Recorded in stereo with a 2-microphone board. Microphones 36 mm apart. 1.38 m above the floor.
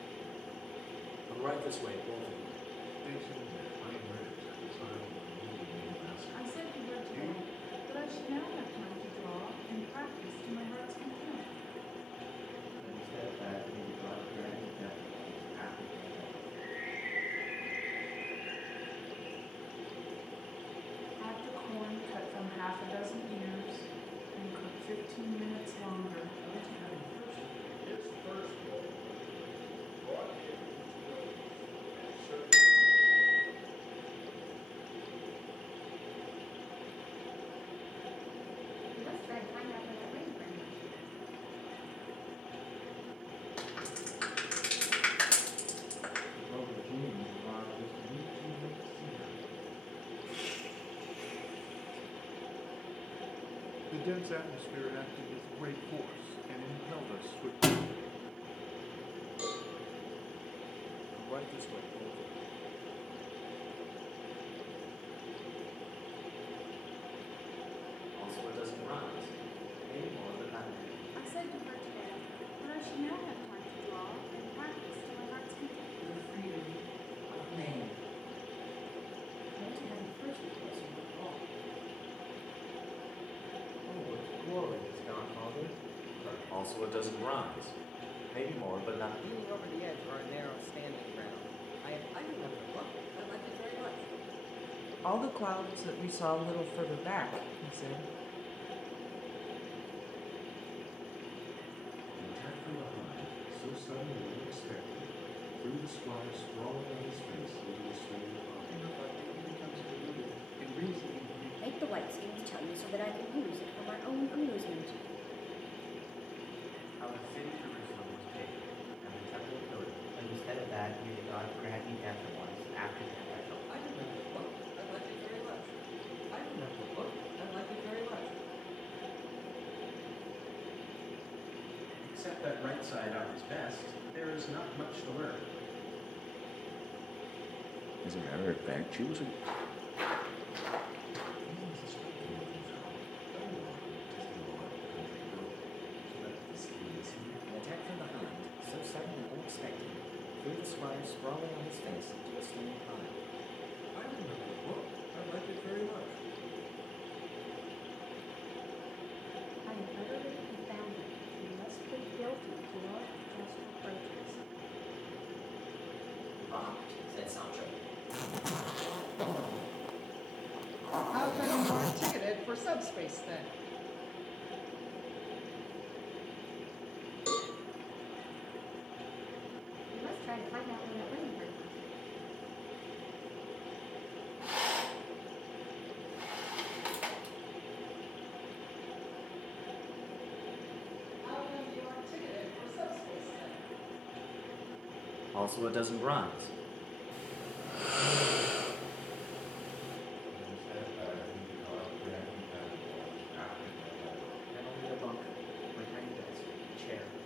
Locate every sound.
1.3 s a man speaking: 60° right (ahead or behind), 1.7 m
3.0 s a man speaking: 70° right (ahead or behind), 3 m
6.3 s a woman speaking: 30° left (ahead or behind), 3.5 m
12.8 s a man speaking: 35° right (ahead or behind), 2.5 m
16.5 s a bird: 90° right, 4 m
21.2 s a woman speaking: 5° right (ahead or behind), 4.5 m
26.4 s a woman speaking: 85° right, 3 m
27.8 s a man speaking: 40° right (ahead or behind), 4 m
32.5 s a bell: 20° right (ahead or behind), 0.9 m
38.9 s a woman speaking: 80° right, 5 m
43.6 s a crack: 35° left (ahead or behind), 2 m
46.3 s a man speaking: 90° right, 3.5 m
50.2 s laughter: 5° right (ahead or behind), 3 m
53.9 s a man speaking: 50° right (ahead or behind), 0.8 m
57.6 s a thud: 5° left (ahead or behind), 0.9 m
59.4 s a cowbell: 55° right (ahead or behind), 4.5 m
61.2 s a man speaking: 65° left (ahead or behind), 0.6 m
68.2 s a man speaking: 80° right, 3.5 m
71.2 s a woman speaking: 75° left (ahead or behind), 1.5 m
75.9 s a woman speaking: 75° right (ahead or behind), 5.5 m
79.6 s a woman speaking: 80° right, 5.5 m
83.9 s a man speaking: 40° left (ahead or behind), 2.5 m
86.5 s a man speaking: 60° left (ahead or behind), 1.3 m
89.2 s a man speaking: 75° left (ahead or behind), 0.6 m
92.1 s a man speaking: 65° right (ahead or behind), 1.5 m
95.0 s a woman speaking: 65° left (ahead or behind), 0.8 m
97.3 s a splash: 35° right (ahead or behind), 3 m
102.1 s a man speaking: 30° right (ahead or behind), 2.5 m
108.7 s a man speaking: 25° right (ahead or behind), 1.6 m
111.6 s a woman speaking: 40° left (ahead or behind), 1.2 m
117.0 s a man speaking: 45° left (ahead or behind), 3.5 m
120.2 s a man speaking: 60° right (ahead or behind), 3.5 m
123.7 s a man speaking: 80° right, 3.5 m
126.3 s a man speaking: 15° right (ahead or behind), 3.5 m
132.0 s a man speaking: 35° right (ahead or behind), 2.5 m
138.0 s a man speaking: 20° right (ahead or behind), 0.7 m
139.4 s footsteps: 60° right (ahead or behind), 2.5 m; by 141.3 s 25° right (ahead or behind), 1.4 m
141.4 s a man speaking: 10° left (ahead or behind), 4 m
147.4 s a man speaking: 75° right (ahead or behind), 1.0 m
153.9 s a man speaking: 75° left (ahead or behind), 2 m
159.7 s a woman speaking: 65° right (ahead or behind), 0.6 m
166.4 s a man speaking: 75° right (ahead or behind), 4 m
168.1 s a zipper: 5° right (ahead or behind), 0.5 m
171.1 s a woman speaking: 25° right (ahead or behind), 1.2 m
177.3 s a cowbell: 35° left (ahead or behind), 1.5 m
179.9 s a woman speaking: 65° right (ahead or behind), 1.5 m
184.4 s a rattle: 50° right (ahead or behind), 1.3 m
191.2 s a woman speaking: 80° right, 3.5 m
195.3 s a man speaking: 55° right (ahead or behind), 0.8 m
197.1 s snoring: 60° right (ahead or behind), 4.5 m
200.3 s a man speaking: 55° right (ahead or behind), 4 m
204.5 s a man speaking: 20° left (ahead or behind), 2.5 m